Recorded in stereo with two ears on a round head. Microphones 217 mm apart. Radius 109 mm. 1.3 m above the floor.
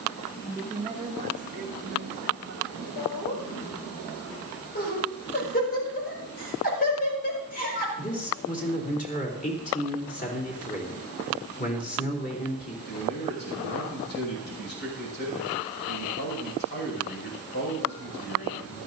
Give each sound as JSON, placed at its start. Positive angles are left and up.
{"t": 0.4, "sound": "a woman speaking", "side_deg": 0, "distance_m": 1.0}
{"t": 3.0, "sound": "laughter", "side_deg": 40, "distance_m": 5.0}
{"t": 8.0, "sound": "a man speaking", "side_deg": 35, "distance_m": 3.0}
{"t": 12.9, "sound": "a man speaking", "side_deg": 45, "distance_m": 6.0}